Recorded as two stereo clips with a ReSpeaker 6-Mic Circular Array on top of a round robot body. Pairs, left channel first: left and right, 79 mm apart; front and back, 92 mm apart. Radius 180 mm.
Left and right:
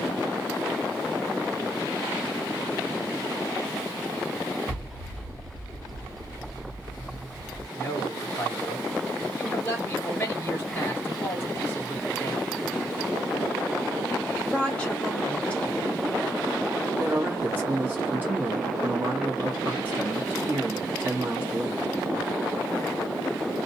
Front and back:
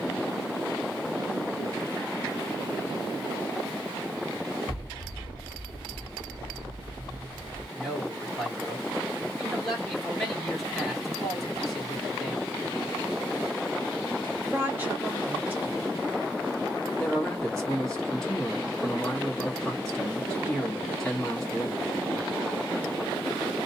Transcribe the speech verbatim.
No, replied Will. You have left me for many years past to fall to pieces with the day. Rod chuckled negatively. There are rapids almost continually on the line above Hotstone to Erie, ten miles below.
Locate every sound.
4.7 s an explosion: 115° right, 1.5 m
7.7 s a man speaking: 85° left, 1.4 m
14.4 s a woman speaking: 145° left, 1.3 m
17.0 s a man speaking: 75° right, 1.1 m